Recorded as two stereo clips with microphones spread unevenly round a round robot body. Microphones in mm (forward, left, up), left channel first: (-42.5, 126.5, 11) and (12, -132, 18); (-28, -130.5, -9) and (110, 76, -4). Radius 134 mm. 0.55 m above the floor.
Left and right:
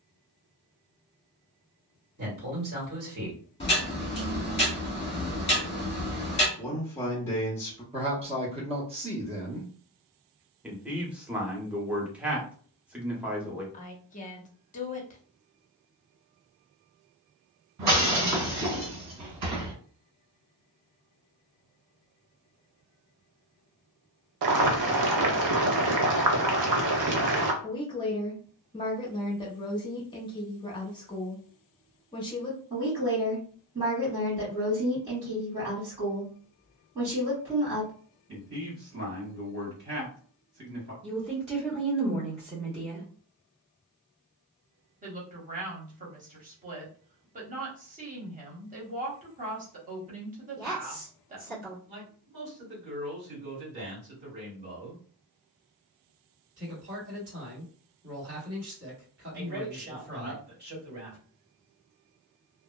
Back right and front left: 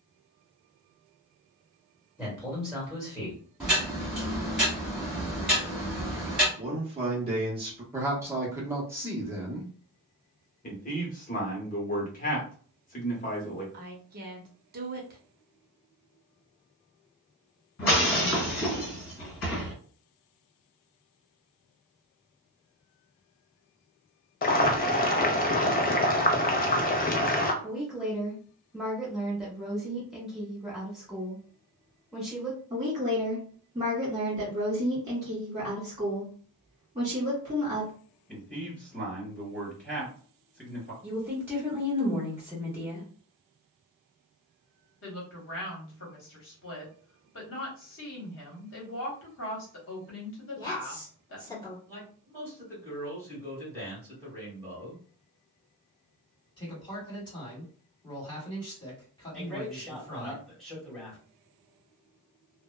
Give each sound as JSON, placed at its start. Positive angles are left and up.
{"t": 2.2, "sound": "a man speaking", "azimuth_deg": -45, "distance_m": 1.6}
{"t": 3.6, "sound": "ticking", "azimuth_deg": 140, "distance_m": 1.1}
{"t": 6.6, "sound": "a man speaking", "azimuth_deg": 45, "distance_m": 0.6}
{"t": 7.9, "sound": "a man speaking", "azimuth_deg": -20, "distance_m": 0.7}
{"t": 10.6, "sound": "a man speaking", "azimuth_deg": -165, "distance_m": 0.9}
{"t": 13.7, "sound": "a woman speaking", "azimuth_deg": 70, "distance_m": 0.7}
{"t": 17.8, "sound": "breaking glass", "azimuth_deg": -95, "distance_m": 1.6}
{"t": 24.4, "sound": "boiling", "azimuth_deg": -70, "distance_m": 0.6}
{"t": 27.6, "sound": "a woman speaking", "azimuth_deg": 145, "distance_m": 0.7}
{"t": 32.7, "sound": "a woman speaking", "azimuth_deg": -10, "distance_m": 1.5}
{"t": 38.3, "sound": "a man speaking", "azimuth_deg": -30, "distance_m": 1.8}
{"t": 41.0, "sound": "a woman speaking", "azimuth_deg": -25, "distance_m": 1.0}
{"t": 45.0, "sound": "a woman speaking", "azimuth_deg": -130, "distance_m": 1.1}
{"t": 50.6, "sound": "a woman speaking", "azimuth_deg": -65, "distance_m": 1.3}
{"t": 51.9, "sound": "a man speaking", "azimuth_deg": -45, "distance_m": 1.5}
{"t": 56.6, "sound": "a man speaking", "azimuth_deg": -60, "distance_m": 1.7}
{"t": 59.3, "sound": "a man speaking", "azimuth_deg": -35, "distance_m": 1.7}